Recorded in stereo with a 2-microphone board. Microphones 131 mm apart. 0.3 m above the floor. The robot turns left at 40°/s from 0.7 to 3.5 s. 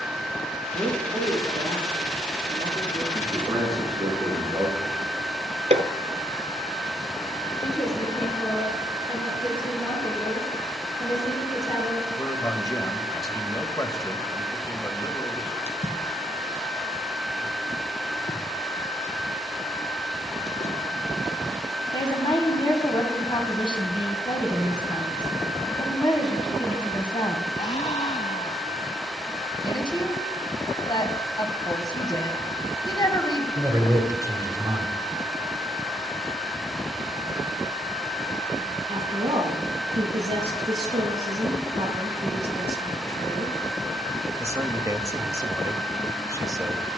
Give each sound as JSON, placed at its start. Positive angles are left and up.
{"t": 0.7, "sound": "a woman speaking", "azimuth_deg": -35, "distance_m": 7.5}
{"t": 3.1, "sound": "a man speaking", "side_deg": -50, "distance_m": 6.0}
{"t": 5.7, "sound": "hammering", "side_deg": -70, "distance_m": 1.2}
{"t": 7.6, "sound": "a woman speaking", "side_deg": 35, "distance_m": 5.0}
{"t": 12.2, "sound": "a man speaking", "side_deg": 30, "distance_m": 1.4}
{"t": 15.7, "sound": "a splash", "side_deg": 55, "distance_m": 1.7}
{"t": 21.9, "sound": "a woman speaking", "side_deg": 35, "distance_m": 1.6}
{"t": 27.6, "sound": "a gasp", "side_deg": 55, "distance_m": 0.9}
{"t": 29.6, "sound": "a woman speaking", "side_deg": 35, "distance_m": 2.0}
{"t": 33.5, "sound": "a man speaking", "side_deg": -25, "distance_m": 1.4}
{"t": 38.9, "sound": "a woman speaking", "side_deg": -40, "distance_m": 6.0}
{"t": 44.4, "sound": "a man speaking", "side_deg": -25, "distance_m": 0.9}